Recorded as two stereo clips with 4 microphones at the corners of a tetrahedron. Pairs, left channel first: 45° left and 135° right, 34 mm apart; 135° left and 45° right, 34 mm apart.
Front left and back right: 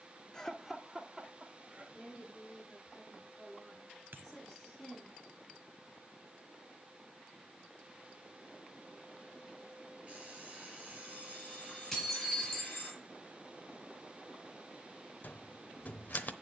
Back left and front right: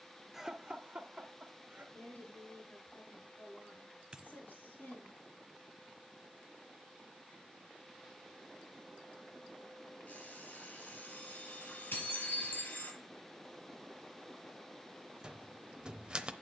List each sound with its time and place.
0.3 s laughter: 20° left, 1.0 m; by 1.8 s 75° right, 2.5 m
1.9 s a woman speaking: 145° left, 5.5 m
4.1 s a dropped coin: 120° right, 0.8 m
10.1 s an alarm clock: 170° left, 5.5 m
11.9 s dishes clattering: 135° left, 5 m
15.2 s a cupboard door: 15° left, 0.9 m